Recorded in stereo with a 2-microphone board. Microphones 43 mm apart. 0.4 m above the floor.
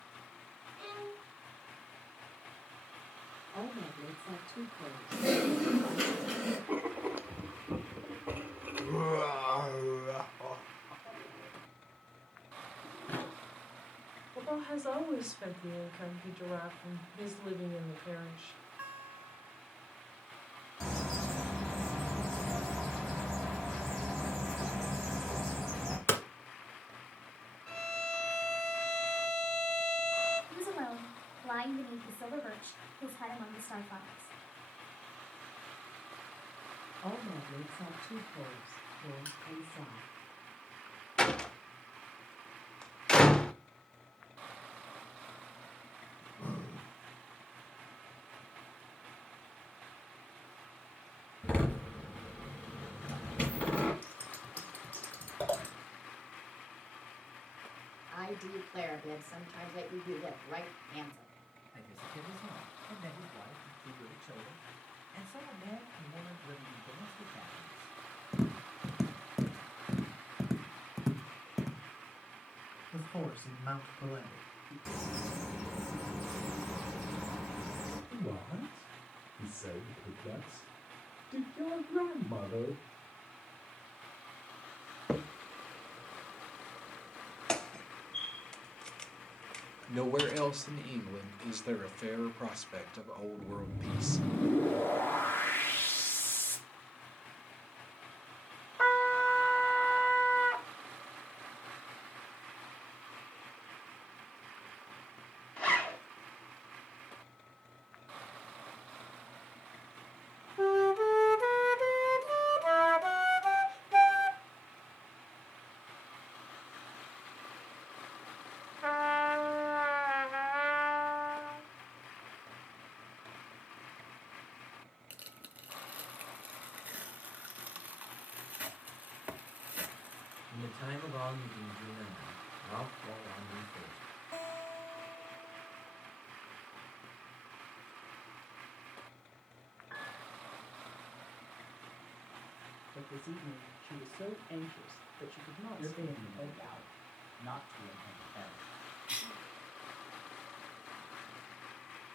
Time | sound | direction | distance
0.8 | a violin | centre (ahead or behind) | 3.5 m
3.5 | a woman speaking | 15° left (ahead or behind) | 4.5 m
5.1 | typing on a keyboard | centre (ahead or behind) | 3.5 m
6.7 | writing | 45° right (ahead or behind) | 0.8 m
8.8 | laughter | 20° left (ahead or behind) | 1.0 m
11.1 | a drawer | 40° left (ahead or behind) | 2.5 m
14.3 | a woman speaking | 15° right (ahead or behind) | 2.0 m
18.8 | a guitar | 30° right (ahead or behind) | 2 m
20.8 | a bird | 10° left (ahead or behind) | 3 m
26.1 | hammering | 60° left (ahead or behind) | 1.6 m
27.7 | a violin | 15° left (ahead or behind) | 1.2 m
30.5 | a woman speaking | 35° left (ahead or behind) | 3 m
37.0 | a woman speaking | 30° left (ahead or behind) | 2 m
39.2 | crushing | 30° left (ahead or behind) | 3.5 m
41.2 | a door slam | 15° left (ahead or behind) | 0.5 m
46.2 | breathing | 30° left (ahead or behind) | 1.4 m
51.4 | a door slam | 30° left (ahead or behind) | 4 m
54.0 | scissors | 40° left (ahead or behind) | 2.5 m
58.1 | a woman speaking | 10° left (ahead or behind) | 3.5 m
61.7 | a man speaking | centre (ahead or behind) | 4 m
68.3 | tapping | centre (ahead or behind) | 0.9 m
72.9 | a man speaking | 30° left (ahead or behind) | 1.8 m
74.8 | a bird | 5° left (ahead or behind) | 4 m
78.1 | a man speaking | 10° right (ahead or behind) | 2 m
85.1 | a crack | 20° left (ahead or behind) | 0.5 m
89.9 | a man speaking | 15° right (ahead or behind) | 1.0 m
93.4 | a whoosh | 50° left (ahead or behind) | 1.5 m
98.8 | a trumpet | 10° left (ahead or behind) | 2 m
105.6 | a zipper | 25° left (ahead or behind) | 3 m
110.6 | a flute | 10° right (ahead or behind) | 0.7 m
118.8 | a trumpet | 10° right (ahead or behind) | 0.7 m
125.1 | tearing paper | 35° right (ahead or behind) | 0.9 m
130.5 | a man speaking | 5° left (ahead or behind) | 5 m
134.3 | a guitar | 75° left (ahead or behind) | 1.3 m
139.9 | a piano | 30° left (ahead or behind) | 3 m
142.9 | a woman speaking | 25° left (ahead or behind) | 1.6 m
145.8 | a man speaking | 10° left (ahead or behind) | 2.5 m
149.1 | a cough | 30° right (ahead or behind) | 1.6 m